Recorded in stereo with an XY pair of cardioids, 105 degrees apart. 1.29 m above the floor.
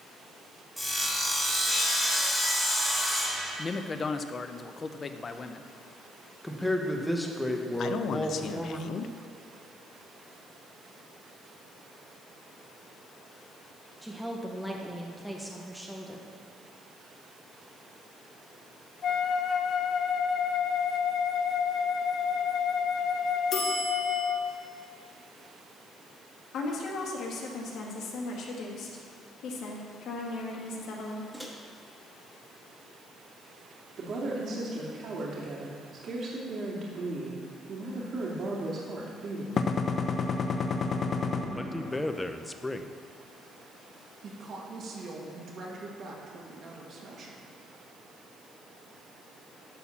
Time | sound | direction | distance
0.8 | sawing | 5° left | 3 m
3.6 | a man speaking | 35° left | 0.7 m
6.4 | a man speaking | 5° left | 1.3 m
7.8 | a man speaking | 65° left | 0.6 m
14.0 | a woman speaking | straight ahead | 1.2 m
19.0 | a flute | 70° left | 1.0 m
23.5 | a bell | 55° left | 2 m
26.5 | a woman speaking | 65° left | 2 m
31.3 | a microwave | straight ahead | 1.6 m
34.0 | a woman speaking | 55° right | 2.5 m
39.6 | a gunshot | 45° left | 0.9 m
41.5 | a man speaking | 15° left | 0.7 m
44.2 | a woman speaking | 55° right | 2 m